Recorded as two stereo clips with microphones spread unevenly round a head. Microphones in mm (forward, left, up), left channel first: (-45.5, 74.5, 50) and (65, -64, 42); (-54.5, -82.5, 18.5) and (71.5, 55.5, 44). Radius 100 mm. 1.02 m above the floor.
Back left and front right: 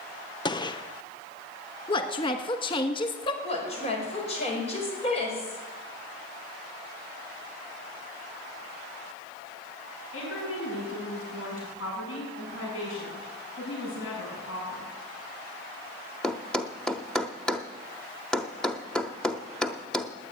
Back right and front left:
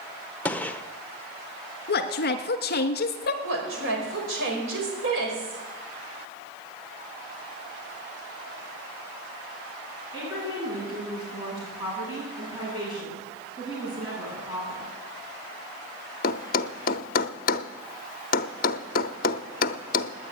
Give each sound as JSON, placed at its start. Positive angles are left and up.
{"t": 0.5, "sound": "a gunshot", "azimuth_deg": 170, "distance_m": 0.9}
{"t": 1.9, "sound": "a woman speaking", "azimuth_deg": -165, "distance_m": 1.4}
{"t": 3.4, "sound": "a woman speaking", "azimuth_deg": 75, "distance_m": 5.5}
{"t": 10.1, "sound": "a woman speaking", "azimuth_deg": 115, "distance_m": 9.0}
{"t": 16.2, "sound": "a thud", "azimuth_deg": -150, "distance_m": 0.6}